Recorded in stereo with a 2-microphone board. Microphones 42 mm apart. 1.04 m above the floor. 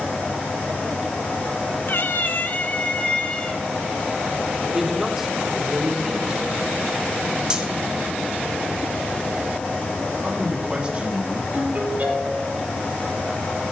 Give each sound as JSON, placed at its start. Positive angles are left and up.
{"t": 1.9, "sound": "a cat meowing", "side_deg": 50, "distance_m": 0.8}
{"t": 4.7, "sound": "a man speaking", "side_deg": -10, "distance_m": 2.5}
{"t": 7.5, "sound": "cutlery clinking", "side_deg": -25, "distance_m": 1.3}
{"t": 10.2, "sound": "a man speaking", "side_deg": -25, "distance_m": 2.5}
{"t": 11.5, "sound": "a ringtone", "side_deg": -35, "distance_m": 6.5}